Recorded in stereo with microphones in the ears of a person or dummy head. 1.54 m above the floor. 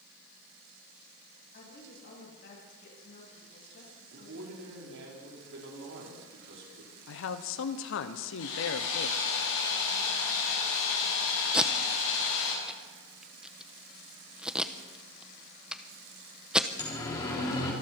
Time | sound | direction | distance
1.5 | a woman speaking | 55° left (ahead or behind) | 9 m
4.1 | a man speaking | 65° right (ahead or behind) | 4.5 m
7.1 | a man speaking | 65° left (ahead or behind) | 0.9 m
8.4 | sawing | 80° left | 9.5 m
11.5 | tape being pulled | 5° right (ahead or behind) | 0.8 m
16.8 | a siren | 20° left (ahead or behind) | 3.5 m